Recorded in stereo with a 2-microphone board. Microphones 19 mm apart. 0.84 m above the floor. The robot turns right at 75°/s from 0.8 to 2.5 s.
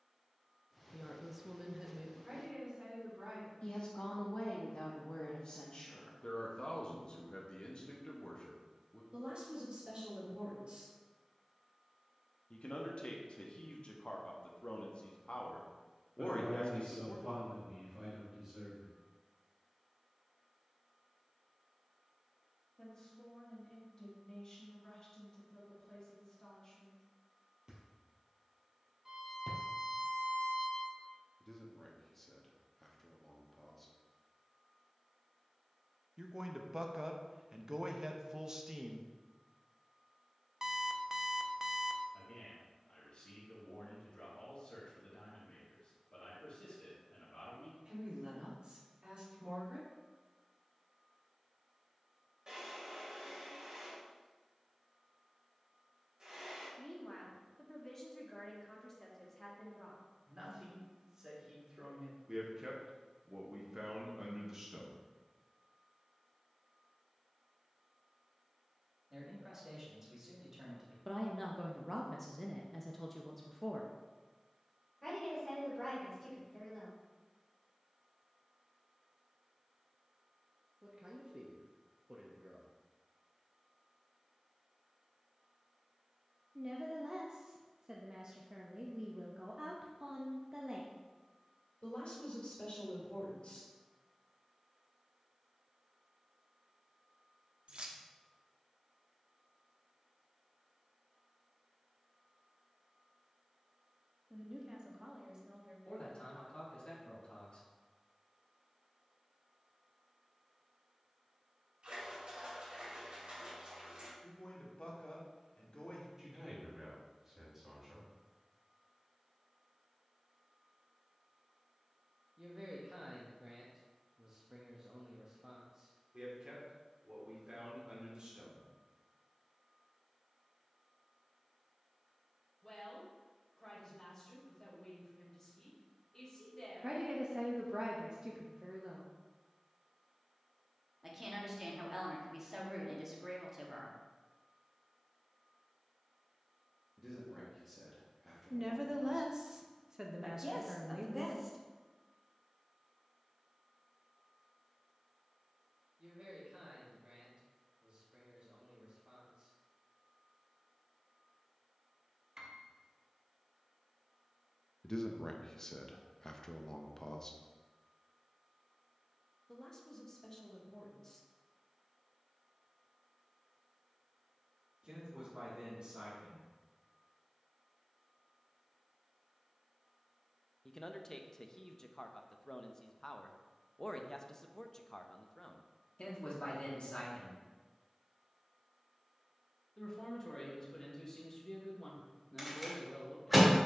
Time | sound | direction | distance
0.9 | a woman speaking | 160° left | 0.7 m
2.2 | a woman speaking | 20° right (ahead or behind) | 1.9 m
3.6 | a woman speaking | 65° left (ahead or behind) | 0.8 m
6.2 | a man speaking | 45° left (ahead or behind) | 1.0 m
9.1 | a woman speaking | 75° right (ahead or behind) | 3 m
12.5 | a man speaking | 65° left (ahead or behind) | 0.9 m
16.2 | a man speaking | 30° right (ahead or behind) | 1.4 m
22.8 | a woman speaking | 30° left (ahead or behind) | 2 m
27.7 | a thud | 35° right (ahead or behind) | 2.0 m
29.1 | a violin | 25° right (ahead or behind) | 2 m
31.4 | a man speaking | 15° left (ahead or behind) | 1.1 m
36.2 | a man speaking | 30° right (ahead or behind) | 0.7 m
40.6 | an alarm clock | 30° right (ahead or behind) | 0.5 m
42.1 | a man speaking | 65° left (ahead or behind) | 2 m
47.9 | a woman speaking | 70° right (ahead or behind) | 3 m
52.5 | a drawer | 40° right (ahead or behind) | 2.5 m
56.8 | a woman speaking | 15° left (ahead or behind) | 1.2 m
60.3 | a man speaking | 30° right (ahead or behind) | 2 m
62.3 | a man speaking | 25° right (ahead or behind) | 0.9 m
69.1 | a man speaking | 25° right (ahead or behind) | 2 m
71.0 | a woman speaking | 5° left (ahead or behind) | 0.6 m
75.0 | a woman speaking | 5° left (ahead or behind) | 3 m
80.8 | a man speaking | 45° right (ahead or behind) | 0.8 m
86.5 | a woman speaking | 45° right (ahead or behind) | 0.6 m
91.8 | a woman speaking | 75° left (ahead or behind) | 2.5 m
97.7 | keys jangling | 60° right (ahead or behind) | 0.9 m
104.3 | a woman speaking | 30° right (ahead or behind) | 1.2 m
105.8 | a man speaking | 55° left (ahead or behind) | 2.5 m
111.8 | a splash | 70° right (ahead or behind) | 2.5 m
114.2 | a man speaking | 70° left (ahead or behind) | 1.8 m
116.2 | a man speaking | 20° right (ahead or behind) | 3 m
122.4 | a man speaking | 30° right (ahead or behind) | 0.7 m
126.1 | a man speaking | 55° right (ahead or behind) | 2 m
132.6 | a woman speaking | 15° left (ahead or behind) | 3 m
136.8 | a woman speaking | 45° right (ahead or behind) | 0.7 m
141.0 | a woman speaking | 15° right (ahead or behind) | 1.4 m
147.0 | a man speaking | 10° right (ahead or behind) | 1.4 m
148.5 | a woman speaking | 30° right (ahead or behind) | 0.7 m
150.2 | a woman speaking | 5° right (ahead or behind) | 1.2 m
156.0 | a man speaking | 85° right | 2.5 m
162.4 | a piano | 35° right (ahead or behind) | 1.0 m
164.8 | a man speaking | 25° left (ahead or behind) | 0.6 m
169.5 | a woman speaking | 25° left (ahead or behind) | 1.1 m
174.8 | a man speaking | 55° right (ahead or behind) | 2 m
180.7 | a man speaking | 25° left (ahead or behind) | 0.5 m
186.0 | a man speaking | 70° left (ahead or behind) | 1.8 m
189.8 | a man speaking | 30° left (ahead or behind) | 1.1 m
192.4 | a rattle | centre (ahead or behind) | 2.5 m